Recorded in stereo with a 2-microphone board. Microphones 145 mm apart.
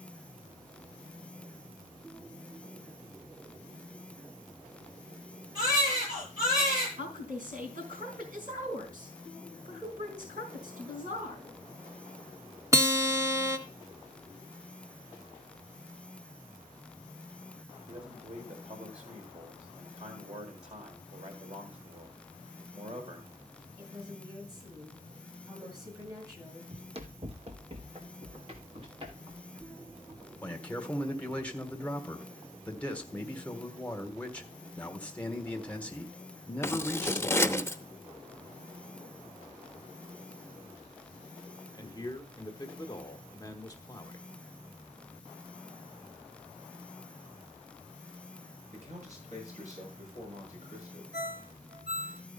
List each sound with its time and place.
5.5 s a baby crying: 30° right (ahead or behind), 9 m
7.0 s a woman speaking: 70° right (ahead or behind), 4 m
12.7 s a guitar: 20° right (ahead or behind), 0.9 m
17.9 s a man speaking: 50° right (ahead or behind), 1.7 m
23.8 s a woman speaking: 25° right (ahead or behind), 7 m
26.7 s running footsteps: 45° right (ahead or behind), 1.0 m; by 30.3 s 40° right (ahead or behind), 3 m
30.4 s a man speaking: 10° left (ahead or behind), 1.4 m
36.6 s scissors: 15° left (ahead or behind), 0.8 m
41.7 s a man speaking: 25° left (ahead or behind), 1.2 m
48.7 s a man speaking: 55° right (ahead or behind), 6.5 m
51.1 s a ringtone: 50° right (ahead or behind), 2.0 m